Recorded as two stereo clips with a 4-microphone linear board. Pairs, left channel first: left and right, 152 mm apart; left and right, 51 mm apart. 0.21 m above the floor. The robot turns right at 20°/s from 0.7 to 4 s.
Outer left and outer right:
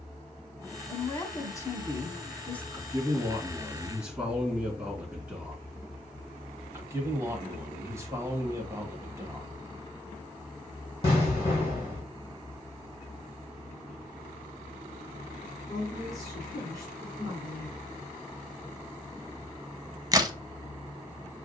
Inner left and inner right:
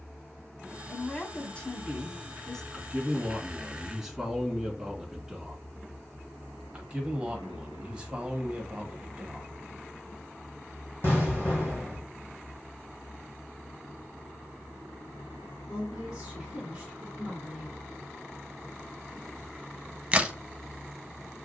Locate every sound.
0.9 s a woman speaking: 130° left, 1.2 m; by 2.6 s 165° left, 1.2 m
2.7 s a man speaking: 30° right (ahead or behind), 2 m; by 5.6 s 5° right (ahead or behind), 2 m
6.7 s a man speaking: 20° right (ahead or behind), 1.2 m
11.0 s an explosion: 40° left (ahead or behind), 2.5 m
15.7 s a woman speaking: centre (ahead or behind), 2 m
20.1 s a crack: 25° right (ahead or behind), 0.6 m